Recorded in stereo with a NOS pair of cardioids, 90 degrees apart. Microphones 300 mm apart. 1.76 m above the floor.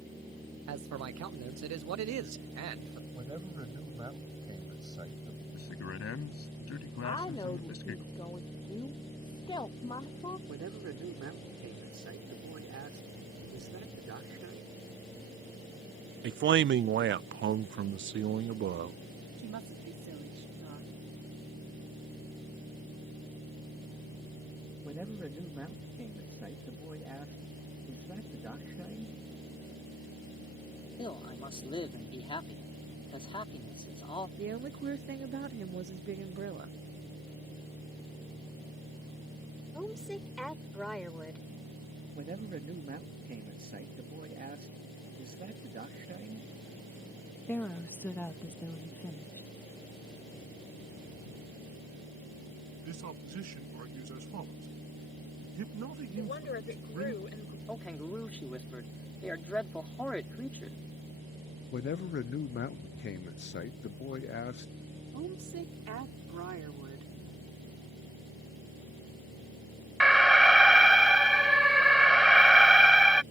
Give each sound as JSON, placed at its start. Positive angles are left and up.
{"t": 0.7, "sound": "a man speaking", "azimuth_deg": -65}
{"t": 3.1, "sound": "a man speaking", "azimuth_deg": -15}
{"t": 5.5, "sound": "a man speaking", "azimuth_deg": 50}
{"t": 7.0, "sound": "a woman speaking", "azimuth_deg": 15}
{"t": 10.5, "sound": "a man speaking", "azimuth_deg": -55}
{"t": 16.2, "sound": "a man speaking", "azimuth_deg": -40}
{"t": 19.4, "sound": "a woman speaking", "azimuth_deg": -70}
{"t": 24.8, "sound": "a man speaking", "azimuth_deg": -5}
{"t": 31.0, "sound": "a man speaking", "azimuth_deg": 15}
{"t": 34.4, "sound": "a woman speaking", "azimuth_deg": -40}
{"t": 39.7, "sound": "a woman speaking", "azimuth_deg": 0}
{"t": 42.1, "sound": "a man speaking", "azimuth_deg": -30}
{"t": 47.5, "sound": "a woman speaking", "azimuth_deg": 5}
{"t": 52.8, "sound": "a man speaking", "azimuth_deg": -65}
{"t": 56.2, "sound": "a woman speaking", "azimuth_deg": 40}
{"t": 57.7, "sound": "a man speaking", "azimuth_deg": 5}
{"t": 61.7, "sound": "a man speaking", "azimuth_deg": 40}
{"t": 65.1, "sound": "a woman speaking", "azimuth_deg": -65}
{"t": 70.0, "sound": "an alarm", "azimuth_deg": 0}